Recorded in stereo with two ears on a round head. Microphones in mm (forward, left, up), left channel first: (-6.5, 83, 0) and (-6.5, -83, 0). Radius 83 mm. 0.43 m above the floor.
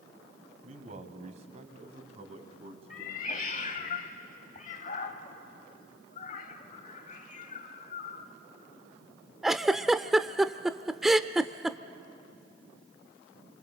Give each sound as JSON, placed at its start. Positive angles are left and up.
{"t": 0.6, "sound": "a man speaking", "side_deg": -40, "distance_m": 2.5}
{"t": 2.9, "sound": "a cat meowing", "side_deg": 40, "distance_m": 1.4}
{"t": 9.4, "sound": "a giggle", "side_deg": -5, "distance_m": 0.5}